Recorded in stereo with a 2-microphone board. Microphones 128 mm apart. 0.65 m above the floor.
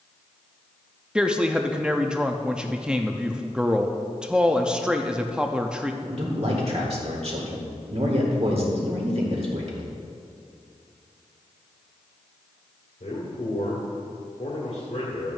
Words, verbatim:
Scarcely had the canary drunk when she became a beautiful girl, tall and straight as a poplar tree. I don't like traps that are children, nor yet poisons, nor anything that is wicked. They were poor, born in Australia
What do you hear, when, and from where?
1.1 s a man speaking: 5° right (ahead or behind), 0.5 m
6.0 s a man speaking: 55° right (ahead or behind), 2 m
13.0 s a man speaking: 60° left (ahead or behind), 2 m